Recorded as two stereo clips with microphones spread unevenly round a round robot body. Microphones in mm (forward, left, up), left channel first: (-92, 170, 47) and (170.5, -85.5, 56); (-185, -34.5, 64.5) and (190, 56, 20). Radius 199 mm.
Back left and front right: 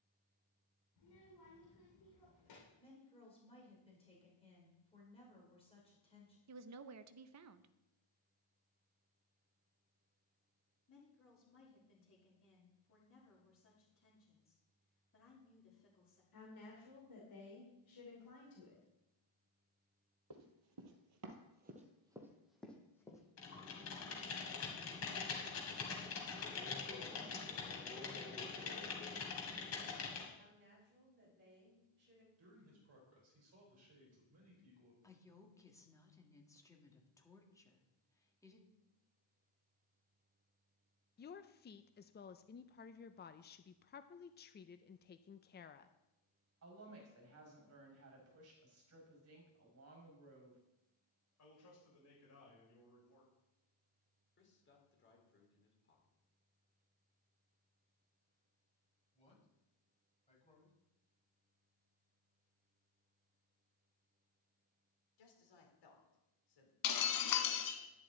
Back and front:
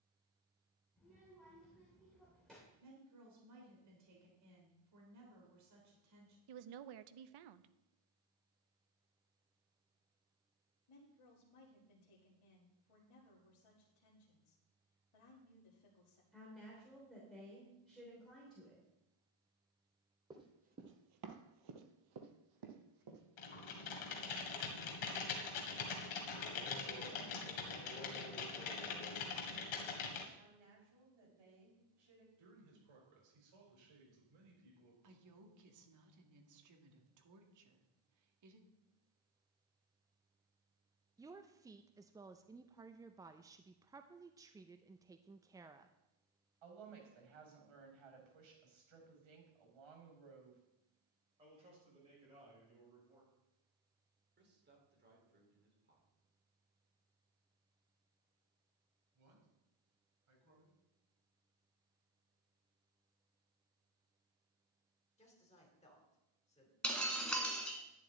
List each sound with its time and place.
1.0 s a child speaking: 105° left, 2.5 m
2.8 s a woman speaking: 60° left, 3 m
6.5 s a woman speaking: straight ahead, 0.7 m
10.9 s a woman speaking: 165° right, 2.0 m
16.3 s a woman speaking: 105° left, 2.5 m
20.3 s running footsteps: 70° right, 1.6 m; by 23.2 s 55° left, 2.5 m
23.4 s typing on a keyboard: 170° right, 1.9 m
30.4 s a woman speaking: 15° left, 6 m
32.4 s a man speaking: 5° left, 4 m
35.0 s a woman speaking: 55° left, 2.0 m
41.2 s a woman speaking: 85° left, 0.5 m
46.6 s a woman speaking: 5° left, 5 m
51.4 s a man speaking: 90° left, 5.5 m
54.4 s a man speaking: 75° left, 4 m
59.1 s a man speaking: 65° left, 5.5 m
65.2 s a man speaking: 120° left, 3.5 m
66.8 s breaking glass: 110° left, 1.3 m